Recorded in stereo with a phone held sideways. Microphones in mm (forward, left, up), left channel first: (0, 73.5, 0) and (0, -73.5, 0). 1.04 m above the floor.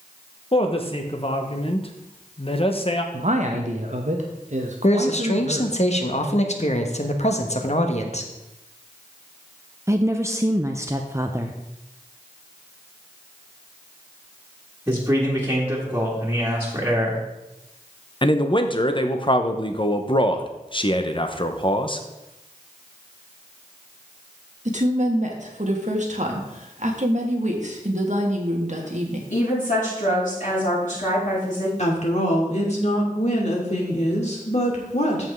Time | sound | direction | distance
0.5 | a woman speaking | 40° left (ahead or behind) | 1.1 m
3.1 | a man speaking | 55° right (ahead or behind) | 0.9 m
4.8 | a man speaking | 50° left (ahead or behind) | 1.2 m
9.9 | a woman speaking | 20° right (ahead or behind) | 0.6 m
14.9 | a man speaking | 15° right (ahead or behind) | 1.9 m
18.2 | a man speaking | 35° left (ahead or behind) | 0.8 m
24.6 | a woman speaking | 55° right (ahead or behind) | 1.8 m
29.3 | a woman speaking | 65° left (ahead or behind) | 6 m
31.8 | a woman speaking | 50° left (ahead or behind) | 2.5 m